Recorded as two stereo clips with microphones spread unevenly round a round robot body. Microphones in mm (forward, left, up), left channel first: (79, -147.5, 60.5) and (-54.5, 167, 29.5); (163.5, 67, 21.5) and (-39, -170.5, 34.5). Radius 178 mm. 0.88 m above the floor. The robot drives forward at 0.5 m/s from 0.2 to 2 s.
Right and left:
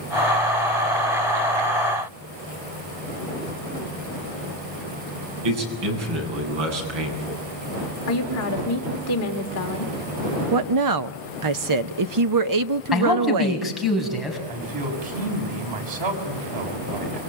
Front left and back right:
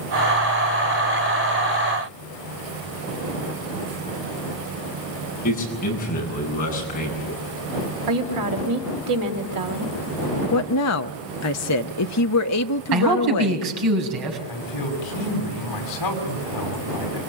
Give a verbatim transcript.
It's infinitely less painful. Are you proud of me? Demanded Sally. What now? I said. If he were able to I run hope away... to be excused if... I feel keenly myself about it.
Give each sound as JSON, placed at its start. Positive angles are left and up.
{"t": 5.4, "sound": "a man speaking", "azimuth_deg": 120, "distance_m": 8.5}
{"t": 8.1, "sound": "a woman speaking", "azimuth_deg": -115, "distance_m": 3.5}
{"t": 10.5, "sound": "a woman speaking", "azimuth_deg": 90, "distance_m": 0.6}
{"t": 12.9, "sound": "a man speaking", "azimuth_deg": -160, "distance_m": 6.0}
{"t": 14.5, "sound": "a man speaking", "azimuth_deg": 85, "distance_m": 6.5}